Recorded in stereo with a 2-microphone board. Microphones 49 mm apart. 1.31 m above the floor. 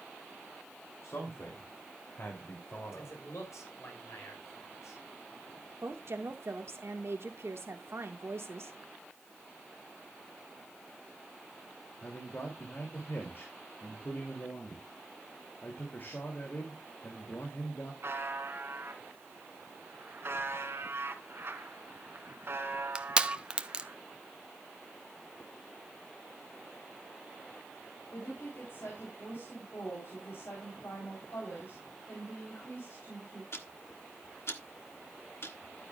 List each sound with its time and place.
1.0 s a man speaking: 85° left, 3.5 m; by 3.1 s 50° left (ahead or behind), 3 m
2.9 s a man speaking: 85° left, 5 m
5.8 s a woman speaking: 65° right (ahead or behind), 1.7 m
12.0 s a man speaking: 45° left (ahead or behind), 3 m
18.0 s a buzzer: 55° right (ahead or behind), 2 m
22.9 s crushing: 20° right (ahead or behind), 0.7 m
28.1 s a woman speaking: 60° left (ahead or behind), 4 m
33.5 s ticking: 60° left (ahead or behind), 1.3 m